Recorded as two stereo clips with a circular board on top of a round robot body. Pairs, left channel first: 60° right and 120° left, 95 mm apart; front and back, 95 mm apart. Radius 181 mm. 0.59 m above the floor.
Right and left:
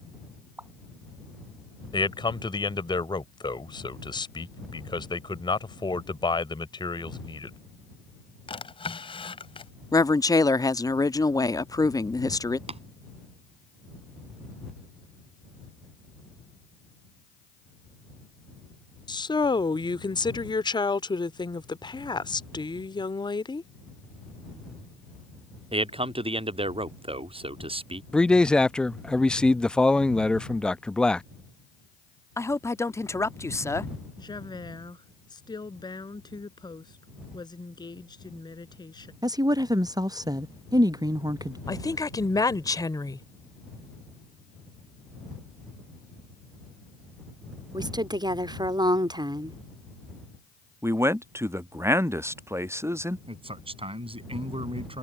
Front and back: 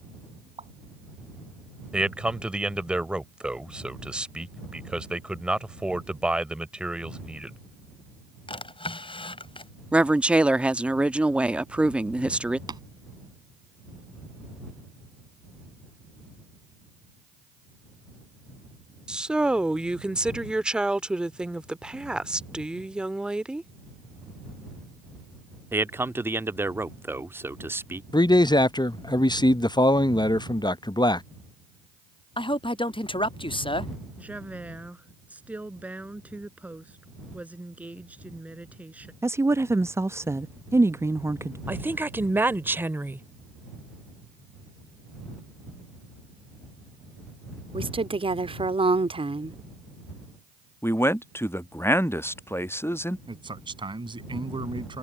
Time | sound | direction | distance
0.6 | a pop | 170° right | ?
1.9 | a man speaking | 100° right | ?
8.5 | a drawer | 30° right | ?
9.9 | a woman speaking | 100° right | ?
12.7 | tapping | 130° left | ?
19.1 | a woman speaking | 100° right | ?
25.7 | a man speaking | 115° left | ?
28.1 | a man speaking | 20° left | ?
32.4 | a man speaking | 5° right | ?
34.2 | a woman speaking | 105° right | ?
39.2 | a woman speaking | 135° left | ?
41.7 | a woman speaking | 110° right | ?
47.7 | a woman speaking | 165° left | ?
50.8 | a man speaking | 60° left | ?
53.3 | a man speaking | 145° left | ?